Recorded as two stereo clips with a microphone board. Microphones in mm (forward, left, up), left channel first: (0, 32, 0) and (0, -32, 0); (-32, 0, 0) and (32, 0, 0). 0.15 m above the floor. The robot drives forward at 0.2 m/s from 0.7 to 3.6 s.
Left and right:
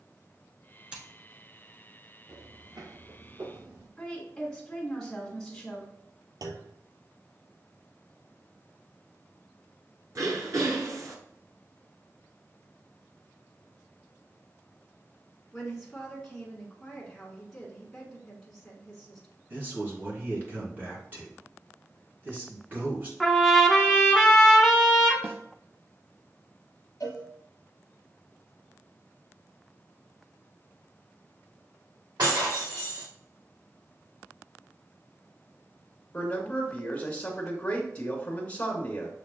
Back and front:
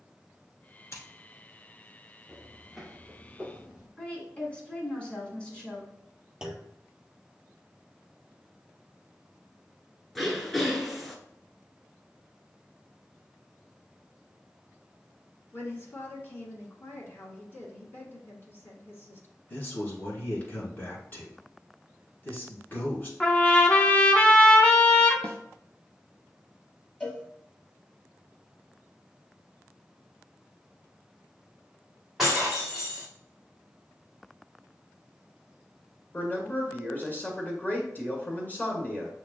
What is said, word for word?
Pray explain yourself, Mister Sherlock. When his father came and inquired how he did, he begged of him to send his sister. This was what he had come back to. This ghost. For a number of years, I suffered a great deal from insomnia.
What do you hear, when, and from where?
0.9 s scissors: 160° right, 1.1 m
2.3 s footsteps: 95° right, 1.5 m; by 3.9 s 75° right, 2 m
4.0 s a woman speaking: 155° left, 1.5 m
6.4 s a clunk: 80° right, 0.6 m
10.2 s throat clearing: 90° right, 0.8 m
15.5 s a woman speaking: 170° left, 1.4 m
19.5 s a man speaking: 130° right, 1.6 m
23.2 s a trumpet: 175° right, 0.8 m
25.2 s a snare drum: 45° right, 0.8 m
27.0 s a cowbell: 100° left, 1.2 m
32.2 s breaking glass: 85° right, 2.5 m
36.1 s a man speaking: 145° left, 1.5 m